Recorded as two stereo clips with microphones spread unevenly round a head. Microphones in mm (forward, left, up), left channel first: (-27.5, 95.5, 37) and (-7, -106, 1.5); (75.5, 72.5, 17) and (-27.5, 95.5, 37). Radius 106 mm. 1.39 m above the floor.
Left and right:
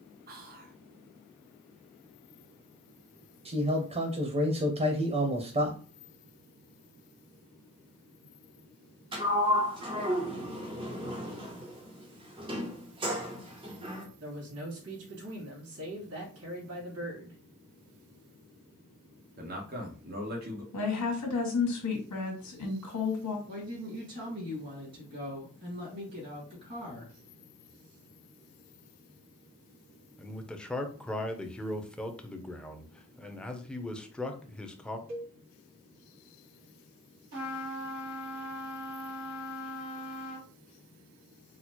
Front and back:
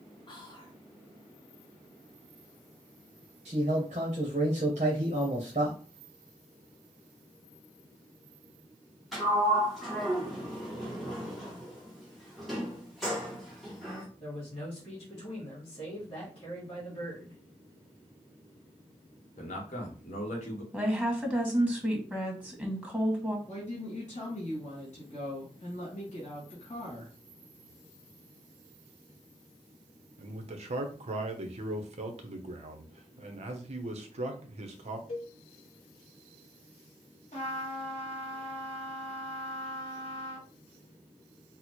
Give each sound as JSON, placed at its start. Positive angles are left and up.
{"t": 0.3, "sound": "whispering", "azimuth_deg": -50, "distance_m": 0.7}
{"t": 3.5, "sound": "a man speaking", "azimuth_deg": -140, "distance_m": 0.6}
{"t": 9.1, "sound": "a sliding door", "azimuth_deg": -135, "distance_m": 0.7}
{"t": 14.2, "sound": "a man speaking", "azimuth_deg": -70, "distance_m": 1.8}
{"t": 19.4, "sound": "a man speaking", "azimuth_deg": -35, "distance_m": 1.1}
{"t": 20.7, "sound": "a woman speaking", "azimuth_deg": 90, "distance_m": 1.7}
{"t": 23.5, "sound": "a woman speaking", "azimuth_deg": -30, "distance_m": 1.7}
{"t": 30.2, "sound": "a man speaking", "azimuth_deg": -175, "distance_m": 0.6}
{"t": 35.1, "sound": "a cowbell", "azimuth_deg": -70, "distance_m": 1.8}
{"t": 37.3, "sound": "a trumpet", "azimuth_deg": -65, "distance_m": 2.5}